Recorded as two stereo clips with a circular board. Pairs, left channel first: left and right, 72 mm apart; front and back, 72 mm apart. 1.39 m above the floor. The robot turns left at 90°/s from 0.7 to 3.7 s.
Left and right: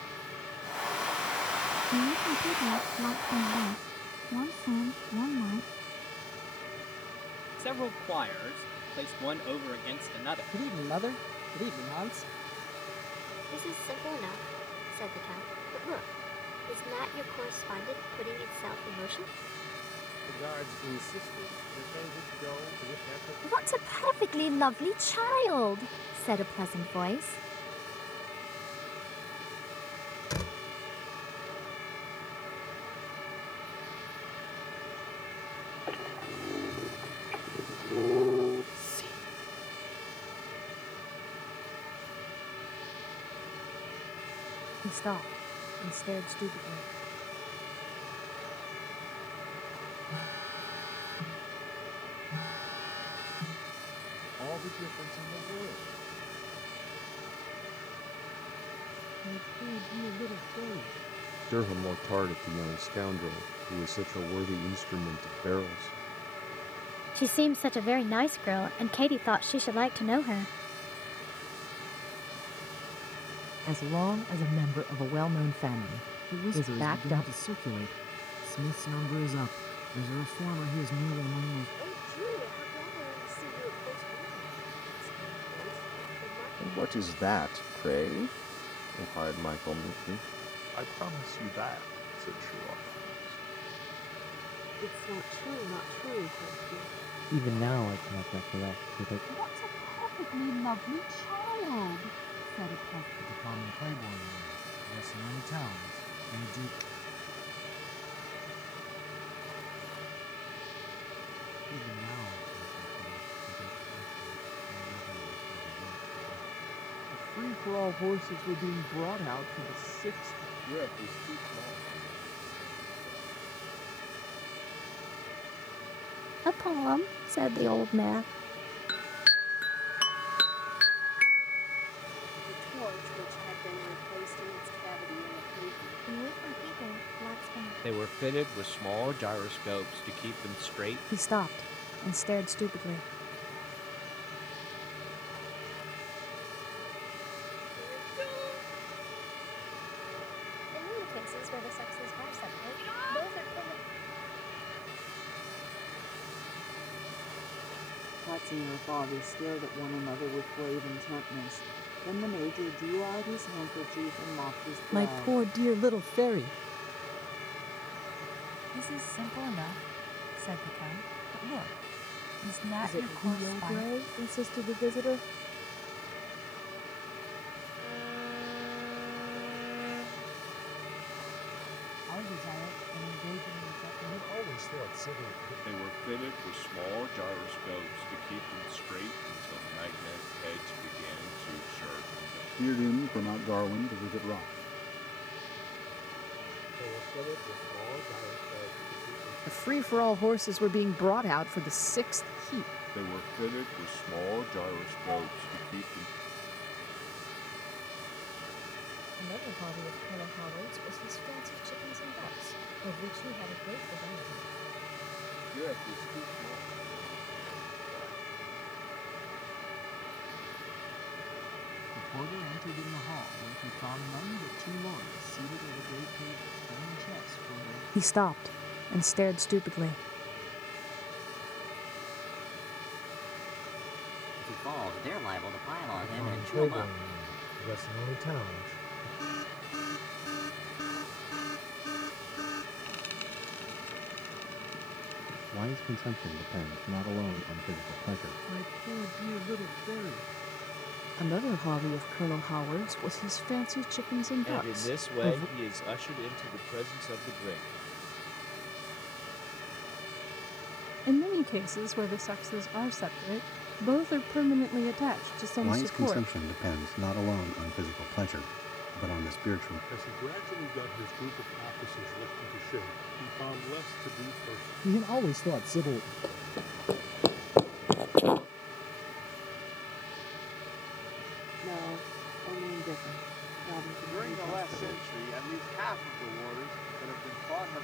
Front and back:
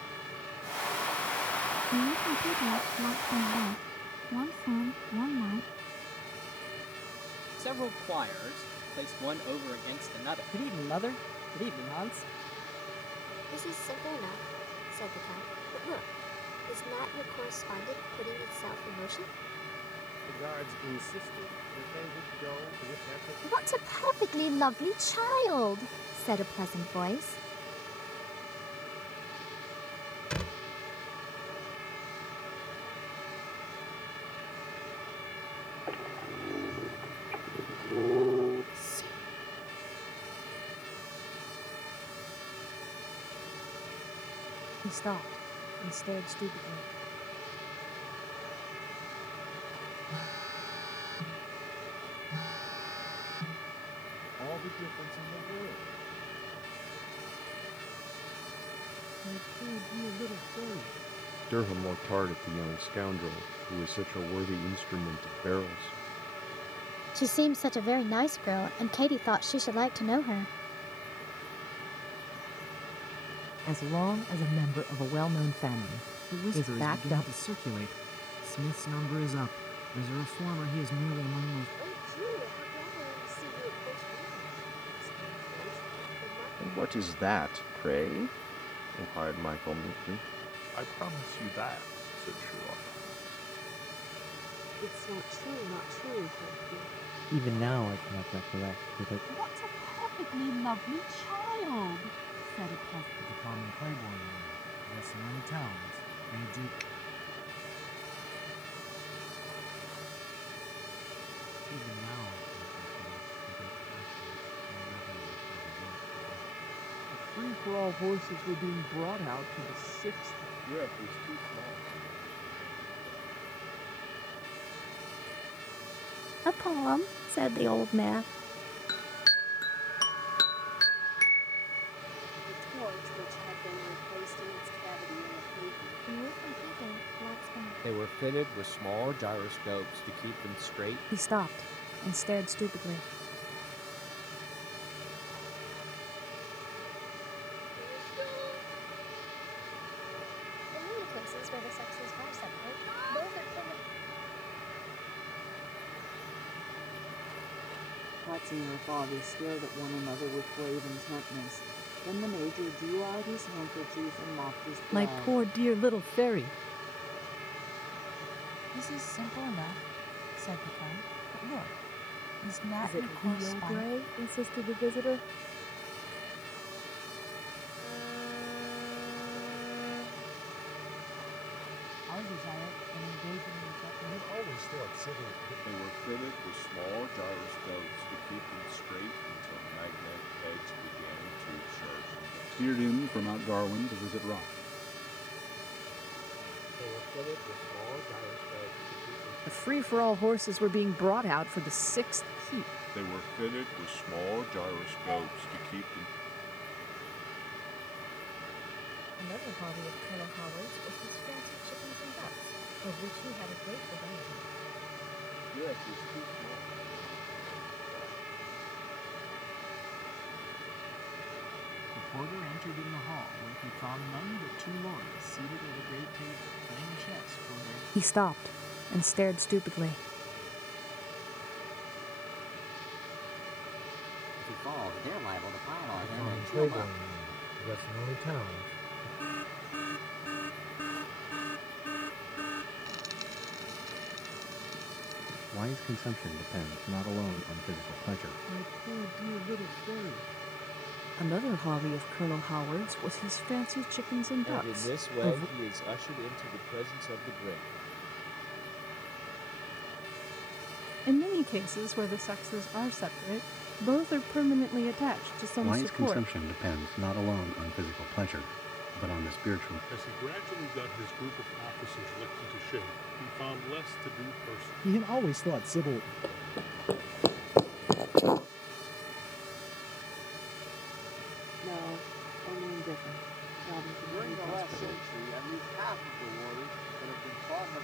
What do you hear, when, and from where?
1.9 s a woman speaking: 95° right; by 5.7 s 105° left
7.6 s a man speaking: 150° left
10.5 s a man speaking: 60° right
13.5 s a woman speaking: 20° right
20.3 s a man speaking: 130° left
23.4 s a woman speaking: 35° left
30.3 s a door slam: 75° left
35.9 s a squeak: 155° right
38.7 s whispering: 15° left
44.8 s a woman speaking: 30° left
50.1 s a phone buzzing: 140° right
54.4 s a man speaking: 5° left
59.2 s a man speaking: 90° left
61.5 s a man speaking: 110° right
67.2 s a woman speaking: 25° left
73.7 s a woman speaking: 45° right
76.3 s a man speaking: 80° left
81.8 s a woman speaking: 140° left
86.6 s a man speaking: 105° left
90.7 s a man speaking: 55° right
94.8 s a woman speaking: 155° left
97.3 s a man speaking: 90° left
99.3 s a woman speaking: 95° left
103.2 s a man speaking: 50° left
106.8 s a finger snap: 85° left
111.7 s a man speaking: 65° left
117.1 s a woman speaking: 140° left
120.7 s a man speaking: 115° left
126.5 s a woman speaking: 65° right
128.9 s a chime: 25° right
132.5 s a woman speaking: 140° left
136.1 s a woman speaking: 5° right
137.8 s a man speaking: 165° right
141.1 s a woman speaking: 135° left
147.8 s crying: 165° right
150.7 s a woman speaking: 140° left
152.8 s a shout: 155° left
158.2 s a woman speaking: 140° left
164.9 s a man speaking: 70° right
168.7 s a woman speaking: 30° right
172.8 s a woman speaking: 60° left
177.8 s a violin: 40° right
182.1 s a woman speaking: 75° left
184.0 s a man speaking: 105° left
185.7 s a man speaking: 10° right
192.5 s a man speaking: 80° left
196.8 s a man speaking: 80° left
199.5 s a woman speaking: 130° left
202.9 s a man speaking: 100° left
205.1 s a flute: 90° right
209.2 s a woman speaking: 110° right
215.5 s a man speaking: 5° left
221.9 s a man speaking: 95° left
227.9 s a woman speaking: 50° left
234.4 s a man speaking: 175° left
235.9 s a man speaking: 115° left
239.2 s an alarm: 60° left
242.9 s frying: 150° left
245.5 s a man speaking: 85° right
248.5 s a man speaking: 160° right
251.2 s a woman speaking: 125° left
254.5 s a man speaking: 170° left
261.1 s a woman speaking: 130° right
265.6 s a man speaking: 110° left
269.9 s a man speaking: 95° left
274.8 s a man speaking: 95° left
276.2 s running footsteps: 60° left; by 278.5 s 30° left
281.6 s a woman speaking: 140° right
284.1 s a man speaking: 175° left